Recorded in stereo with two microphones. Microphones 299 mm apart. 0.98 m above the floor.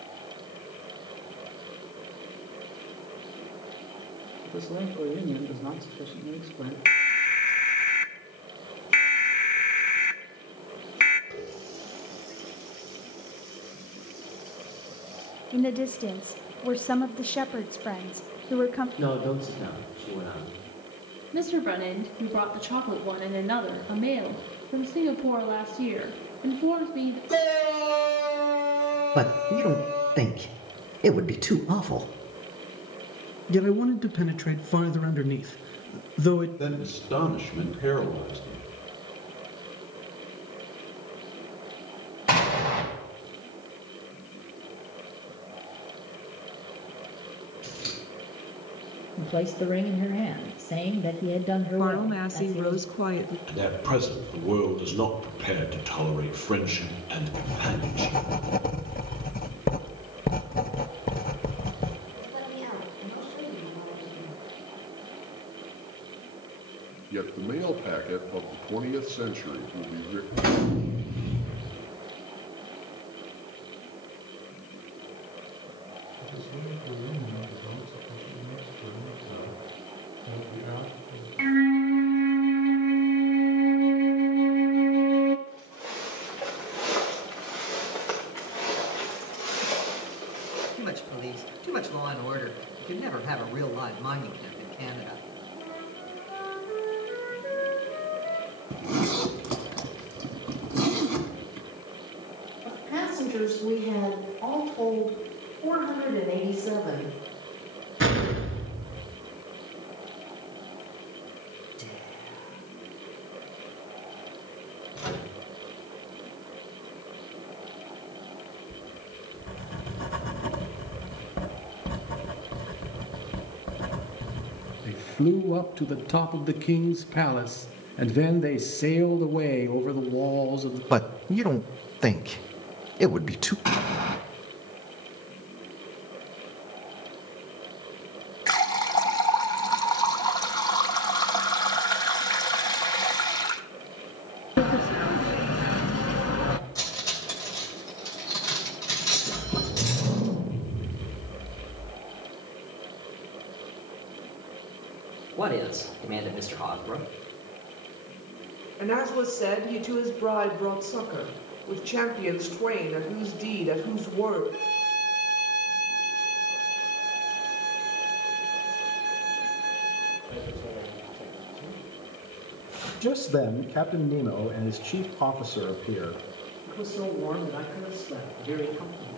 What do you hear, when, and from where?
4.5 s a man speaking: 15° right (ahead or behind), 2 m
6.8 s an alarm: 80° left, 0.5 m
11.3 s a running tap: 45° right (ahead or behind), 3.5 m
15.5 s a woman speaking: 5° left (ahead or behind), 0.6 m
19.0 s a man speaking: 45° left (ahead or behind), 1.9 m
21.3 s a woman speaking: 30° right (ahead or behind), 1.6 m
27.3 s a shout: 35° left (ahead or behind), 4.5 m
29.1 s a man speaking: 30° right (ahead or behind), 0.7 m
33.5 s a man speaking: 40° left (ahead or behind), 0.6 m
36.6 s a man speaking: 20° left (ahead or behind), 2 m
42.3 s an explosion: 30° left (ahead or behind), 4 m
47.6 s scissors: 30° right (ahead or behind), 6 m
49.2 s a man speaking: 20° left (ahead or behind), 0.9 m
51.8 s a woman speaking: 55° left (ahead or behind), 0.6 m
53.5 s a man speaking: 20° right (ahead or behind), 2.5 m
57.3 s writing: 30° left (ahead or behind), 0.5 m
62.2 s a woman speaking: 50° left (ahead or behind), 5 m
67.1 s a man speaking: 25° right (ahead or behind), 1.3 m
70.3 s a gunshot: 30° right (ahead or behind), 1.8 m
76.2 s a man speaking: 40° right (ahead or behind), 5 m
81.4 s a flute: 35° right (ahead or behind), 0.7 m
85.5 s footsteps: 10° right (ahead or behind), 5 m; by 90.7 s 25° left (ahead or behind), 5.5 m
90.8 s a woman speaking: 60° left (ahead or behind), 1.8 m
95.6 s a flute: 15° right (ahead or behind), 7 m
98.7 s a zipper: 65° right (ahead or behind), 1.7 m
102.7 s a woman speaking: 10° right (ahead or behind), 5.5 m
108.0 s an explosion: 40° right (ahead or behind), 1.1 m
111.8 s whispering: 45° right (ahead or behind), 5 m
115.0 s a microwave: 65° left (ahead or behind), 2.5 m
118.7 s writing: 40° left (ahead or behind), 1.1 m
124.8 s a man speaking: 35° left (ahead or behind), 0.7 m
130.9 s a man speaking: centre (ahead or behind), 0.6 m
133.7 s an explosion: 65° left (ahead or behind), 1.3 m
138.5 s a running tap: 15° left (ahead or behind), 0.6 m
144.6 s a sliding door: 55° left (ahead or behind), 0.5 m
146.8 s cutlery clinking: 10° left (ahead or behind), 3 m
149.3 s a whoosh: 15° right (ahead or behind), 1.5 m
155.4 s a man speaking: 10° right (ahead or behind), 2 m
158.8 s a woman speaking: 25° left (ahead or behind), 3.5 m
164.5 s a violin: 35° right (ahead or behind), 0.6 m
170.3 s tearing paper: 20° right (ahead or behind), 6 m
173.0 s a man speaking: 60° left (ahead or behind), 0.9 m
176.7 s a man speaking: 10° left (ahead or behind), 5.5 m